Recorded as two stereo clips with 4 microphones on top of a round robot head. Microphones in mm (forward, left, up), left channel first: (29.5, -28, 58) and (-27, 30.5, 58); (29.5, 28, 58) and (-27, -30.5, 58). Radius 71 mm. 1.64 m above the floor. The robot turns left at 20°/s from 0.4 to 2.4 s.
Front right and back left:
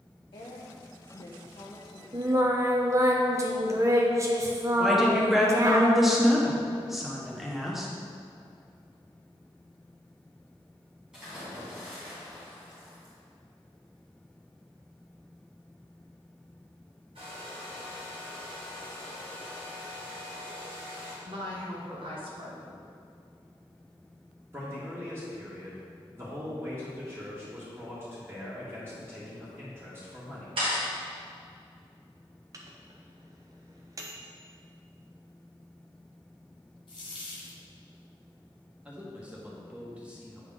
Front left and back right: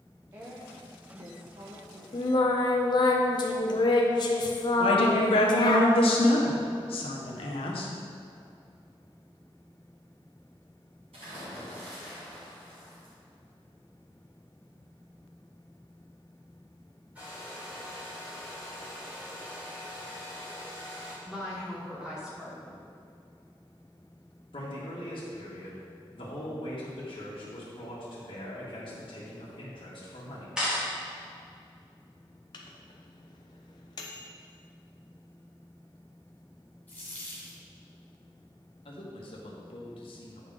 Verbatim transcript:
My London Bridge is falling. Why didn't you grab it out of the snow? Simon asked. My Hoover iceberg. From the earliest period, the whole weight of the church was brought to bear against the taking of interest for money. A little bit of a boat to sea home.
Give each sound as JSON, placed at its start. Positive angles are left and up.
{"t": 0.3, "sound": "a woman speaking", "azimuth_deg": -70, "distance_m": 0.8}
{"t": 2.1, "sound": "singing", "azimuth_deg": 85, "distance_m": 0.8}
{"t": 4.8, "sound": "a woman speaking", "azimuth_deg": 45, "distance_m": 1.2}
{"t": 11.1, "sound": "a splash", "azimuth_deg": -145, "distance_m": 2.5}
{"t": 17.1, "sound": "a hair dryer", "azimuth_deg": 150, "distance_m": 2.5}
{"t": 21.2, "sound": "a woman speaking", "azimuth_deg": 145, "distance_m": 1.8}
{"t": 24.5, "sound": "a man speaking", "azimuth_deg": 70, "distance_m": 1.7}
{"t": 30.6, "sound": "a camera shutter", "azimuth_deg": 145, "distance_m": 2.5}
{"t": 32.5, "sound": "a microwave", "azimuth_deg": 85, "distance_m": 0.6}
{"t": 36.9, "sound": "a dropped coin", "azimuth_deg": -25, "distance_m": 1.8}
{"t": 38.9, "sound": "a man speaking", "azimuth_deg": 55, "distance_m": 1.5}